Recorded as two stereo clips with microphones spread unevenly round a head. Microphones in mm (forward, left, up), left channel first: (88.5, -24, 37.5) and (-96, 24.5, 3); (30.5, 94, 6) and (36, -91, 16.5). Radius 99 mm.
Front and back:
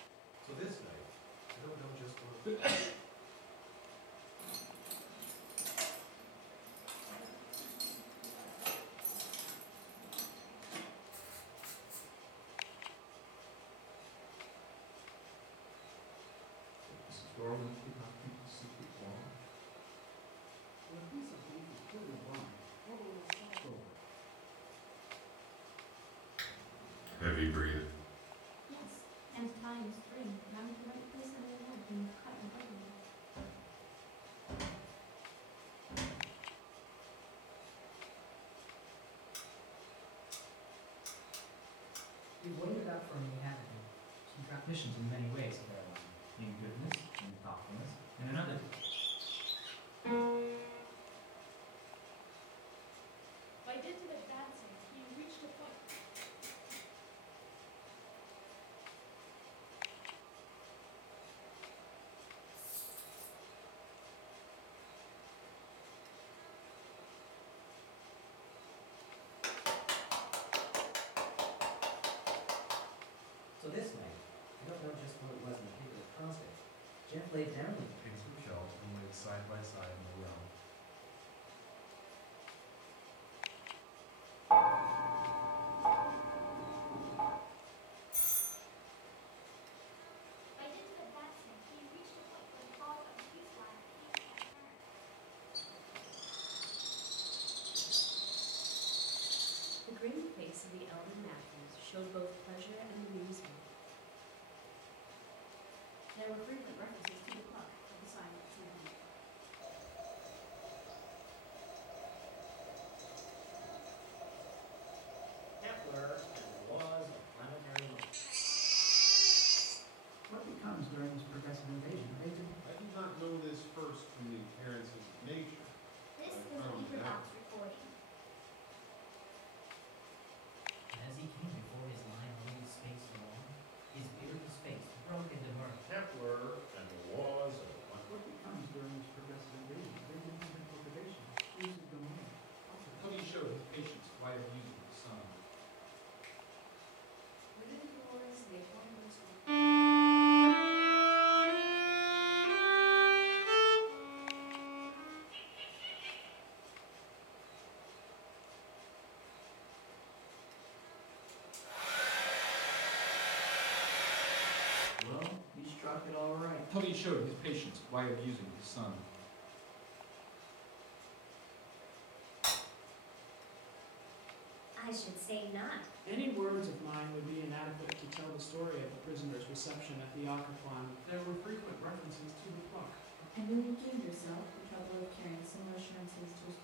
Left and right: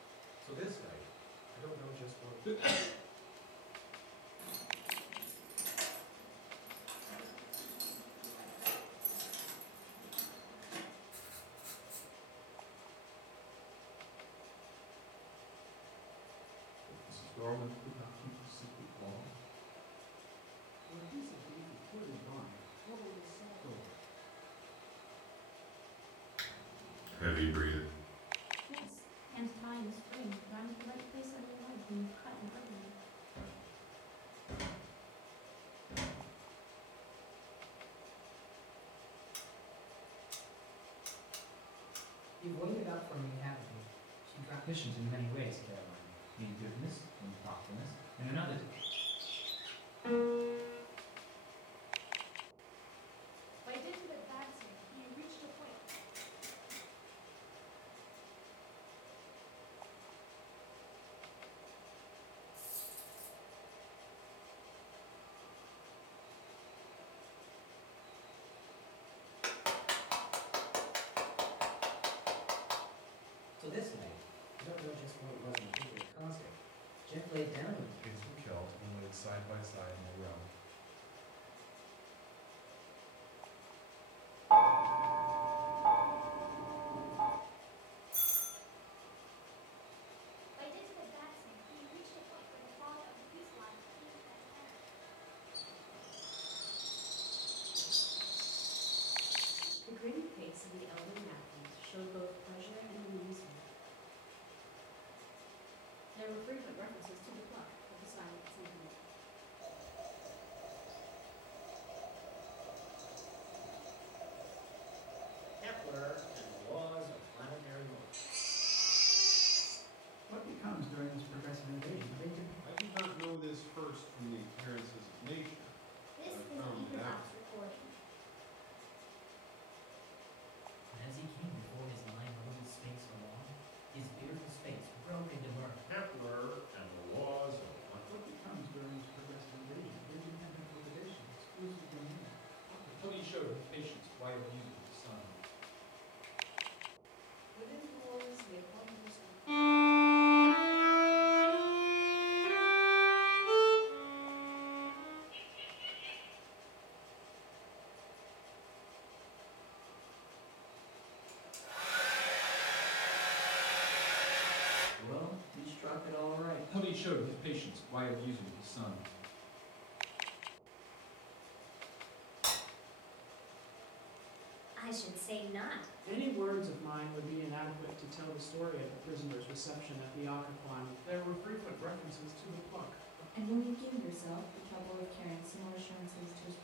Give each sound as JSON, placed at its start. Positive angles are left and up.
{"t": 0.4, "sound": "a man speaking", "azimuth_deg": -5, "distance_m": 1.2}
{"t": 2.5, "sound": "a sneeze", "azimuth_deg": 90, "distance_m": 0.6}
{"t": 4.4, "sound": "keys jangling", "azimuth_deg": -125, "distance_m": 0.8}
{"t": 11.1, "sound": "writing", "azimuth_deg": 15, "distance_m": 1.5}
{"t": 16.9, "sound": "a man speaking", "azimuth_deg": 15, "distance_m": 1.3}
{"t": 20.9, "sound": "a man speaking", "azimuth_deg": 55, "distance_m": 1.5}
{"t": 26.4, "sound": "breathing", "azimuth_deg": -50, "distance_m": 0.7}
{"t": 28.7, "sound": "a woman speaking", "azimuth_deg": 20, "distance_m": 1.3}
{"t": 33.4, "sound": "a cupboard door", "azimuth_deg": 60, "distance_m": 1.2}
{"t": 39.3, "sound": "scissors", "azimuth_deg": 10, "distance_m": 1.0}
{"t": 42.4, "sound": "a man speaking", "azimuth_deg": 0, "distance_m": 1.7}
{"t": 44.7, "sound": "a man speaking", "azimuth_deg": -25, "distance_m": 1.2}
{"t": 48.7, "sound": "a bird", "azimuth_deg": 15, "distance_m": 1.8}
{"t": 50.0, "sound": "a piano", "azimuth_deg": 15, "distance_m": 1.7}
{"t": 53.6, "sound": "a woman speaking", "azimuth_deg": -35, "distance_m": 0.7}
{"t": 55.9, "sound": "a gunshot", "azimuth_deg": 0, "distance_m": 1.2}
{"t": 62.5, "sound": "a dropped coin", "azimuth_deg": 20, "distance_m": 1.3}
{"t": 69.4, "sound": "a clap", "azimuth_deg": 10, "distance_m": 0.7}
{"t": 73.6, "sound": "a man speaking", "azimuth_deg": 5, "distance_m": 1.3}
{"t": 78.0, "sound": "a man speaking", "azimuth_deg": -45, "distance_m": 0.7}
{"t": 84.5, "sound": "a bell", "azimuth_deg": -140, "distance_m": 0.6}
{"t": 88.1, "sound": "a doorbell", "azimuth_deg": 20, "distance_m": 1.8}
{"t": 90.6, "sound": "a woman speaking", "azimuth_deg": -15, "distance_m": 1.1}
{"t": 95.5, "sound": "a bird", "azimuth_deg": 20, "distance_m": 1.9}
{"t": 99.9, "sound": "a woman speaking", "azimuth_deg": 175, "distance_m": 0.5}
{"t": 106.2, "sound": "a woman speaking", "azimuth_deg": -20, "distance_m": 1.7}
{"t": 109.6, "sound": "boiling", "azimuth_deg": -35, "distance_m": 0.9}
{"t": 115.6, "sound": "a man speaking", "azimuth_deg": 0, "distance_m": 1.3}
{"t": 118.1, "sound": "a baby crying", "azimuth_deg": -145, "distance_m": 0.5}
{"t": 120.3, "sound": "a man speaking", "azimuth_deg": 15, "distance_m": 1.4}
{"t": 122.6, "sound": "a man speaking", "azimuth_deg": -20, "distance_m": 1.1}
{"t": 126.2, "sound": "a woman speaking", "azimuth_deg": 25, "distance_m": 1.2}
{"t": 130.9, "sound": "a man speaking", "azimuth_deg": 40, "distance_m": 1.3}
{"t": 135.9, "sound": "a man speaking", "azimuth_deg": 95, "distance_m": 1.0}
{"t": 138.1, "sound": "a man speaking", "azimuth_deg": -130, "distance_m": 0.6}
{"t": 143.0, "sound": "a man speaking", "azimuth_deg": 25, "distance_m": 1.7}
{"t": 146.2, "sound": "a finger snap", "azimuth_deg": 35, "distance_m": 1.0}
{"t": 147.6, "sound": "a woman speaking", "azimuth_deg": -5, "distance_m": 1.1}
{"t": 149.5, "sound": "a violin", "azimuth_deg": 150, "distance_m": 0.7}
{"t": 153.9, "sound": "a violin", "azimuth_deg": 30, "distance_m": 1.2}
{"t": 155.3, "sound": "laughter", "azimuth_deg": 90, "distance_m": 0.6}
{"t": 161.3, "sound": "a hair dryer", "azimuth_deg": -15, "distance_m": 1.3}
{"t": 165.0, "sound": "a man speaking", "azimuth_deg": 35, "distance_m": 1.4}
{"t": 166.7, "sound": "a man speaking", "azimuth_deg": 160, "distance_m": 0.8}
{"t": 172.4, "sound": "breaking glass", "azimuth_deg": -15, "distance_m": 1.8}
{"t": 174.8, "sound": "a woman speaking", "azimuth_deg": 5, "distance_m": 1.0}
{"t": 176.1, "sound": "a woman speaking", "azimuth_deg": -155, "distance_m": 0.6}
{"t": 181.0, "sound": "a woman speaking", "azimuth_deg": 10, "distance_m": 1.5}
{"t": 183.3, "sound": "a woman speaking", "azimuth_deg": 25, "distance_m": 1.5}